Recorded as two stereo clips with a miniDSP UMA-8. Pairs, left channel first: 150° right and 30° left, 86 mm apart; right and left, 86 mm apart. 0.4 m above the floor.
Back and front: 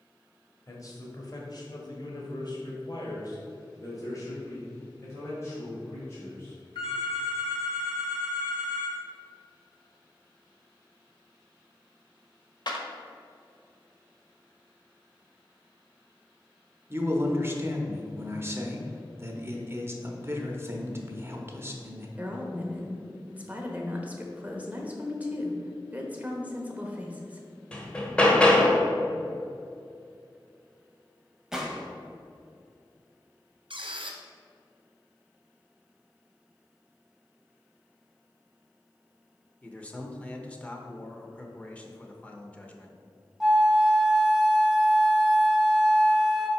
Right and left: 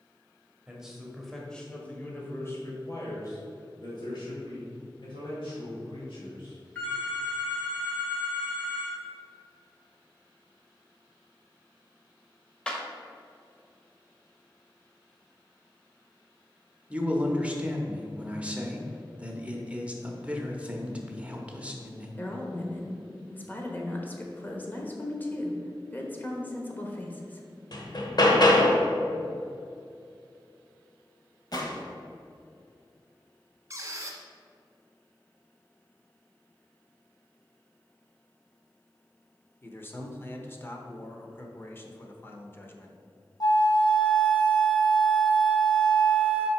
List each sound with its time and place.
0.7 s a man speaking: 170° left, 1.5 m; by 6.6 s 90° right, 3 m
6.8 s a phone ringing: 160° right, 2.5 m
12.7 s a clap: 170° right, 1.0 m
16.9 s a man speaking: 30° left, 0.9 m
22.2 s a woman speaking: 35° right, 1.1 m
27.7 s hammering: 75° right, 1.1 m
31.5 s a gunshot: 55° right, 1.1 m
33.7 s a squeak: 30° left, 1.1 m
39.6 s a man speaking: 95° right, 0.8 m
43.4 s a flute: 55° right, 0.9 m